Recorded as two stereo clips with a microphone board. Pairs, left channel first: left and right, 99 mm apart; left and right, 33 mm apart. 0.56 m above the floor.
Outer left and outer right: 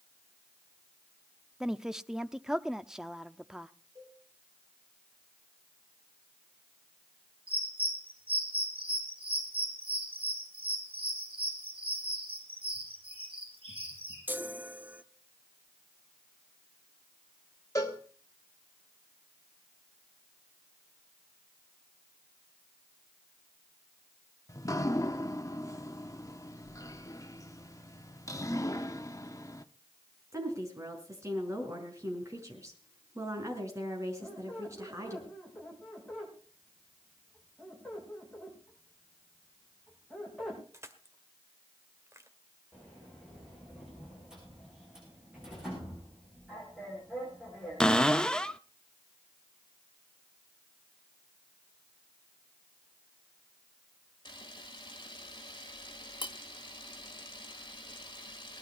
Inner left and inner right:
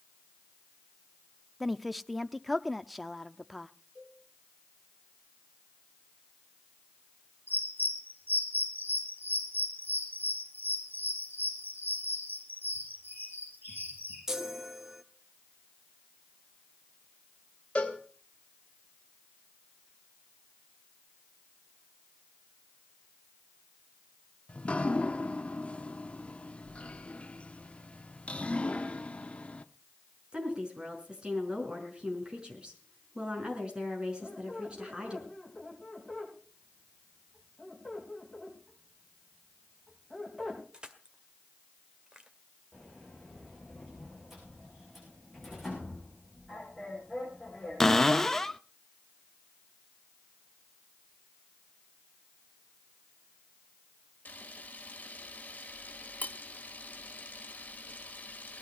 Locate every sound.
1.6 s a woman speaking: 5° right (ahead or behind), 0.6 m
4.0 s a cowbell: 35° right (ahead or behind), 7.5 m
7.5 s a bird: 65° right (ahead or behind), 9 m
14.3 s a chime: 20° right (ahead or behind), 1.1 m
17.8 s a cowbell: 35° left (ahead or behind), 2.5 m
24.5 s dripping: 35° left (ahead or behind), 0.8 m
30.3 s a woman speaking: 30° right (ahead or behind), 5.5 m
34.2 s a squeak: 5° left (ahead or behind), 7.5 m
40.7 s crushing: 30° right (ahead or behind), 1.7 m
42.7 s a sliding door: 5° right (ahead or behind), 9 m
47.8 s a cupboard door: 10° left (ahead or behind), 0.6 m
54.2 s a camera shutter: 50° left (ahead or behind), 1.5 m